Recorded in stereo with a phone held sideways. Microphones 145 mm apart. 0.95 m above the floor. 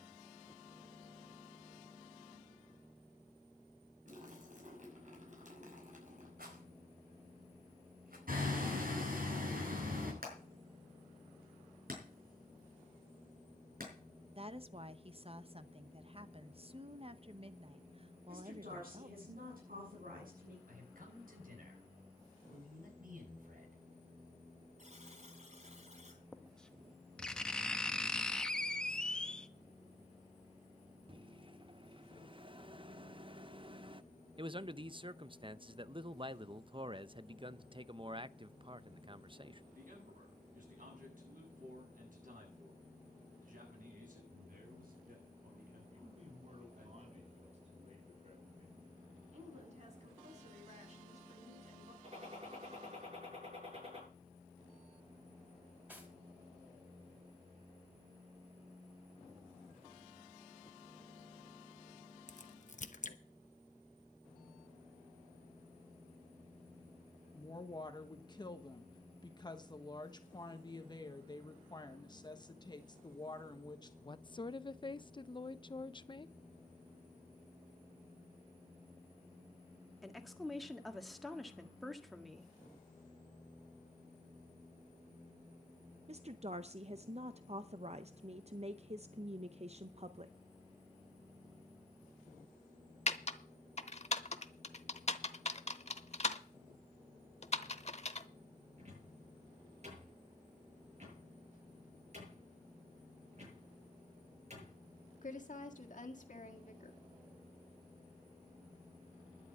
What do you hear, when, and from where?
4.0 s a splash: 60° right (ahead or behind), 6.5 m
6.4 s a rattle: 85° right, 4.5 m
8.3 s hammering: 75° right (ahead or behind), 7 m
10.2 s hammering: 85° right, 5.5 m
14.3 s a woman speaking: 40° right (ahead or behind), 0.7 m
18.3 s a woman speaking: 85° right, 7.5 m
20.7 s a man speaking: 75° right (ahead or behind), 6 m
24.8 s a buzzer: 55° right (ahead or behind), 3.5 m
26.3 s writing: 5° left (ahead or behind), 0.8 m
31.1 s a microwave: 35° right (ahead or behind), 0.6 m
34.4 s a man speaking: 35° right (ahead or behind), 0.5 m
39.7 s a man speaking: 65° right (ahead or behind), 8 m
44.3 s a man speaking: 80° right, 6.5 m
45.9 s a man speaking: 50° right (ahead or behind), 7 m
49.3 s a woman speaking: 50° right (ahead or behind), 6 m
52.0 s a gunshot: 45° right (ahead or behind), 7.5 m
55.9 s cutlery clinking: 10° right (ahead or behind), 4 m
62.3 s a crack: 60° left (ahead or behind), 1.0 m
67.3 s a woman speaking: 30° left (ahead or behind), 1.2 m
74.0 s a woman speaking: 35° left (ahead or behind), 0.6 m
80.0 s a woman speaking: centre (ahead or behind), 1.5 m
86.1 s a woman speaking: 45° right (ahead or behind), 0.6 m
93.1 s typing on a keyboard: 50° left (ahead or behind), 0.9 m
98.8 s a cupboard door: 50° right (ahead or behind), 7.5 m
105.2 s a woman speaking: 60° left (ahead or behind), 1.7 m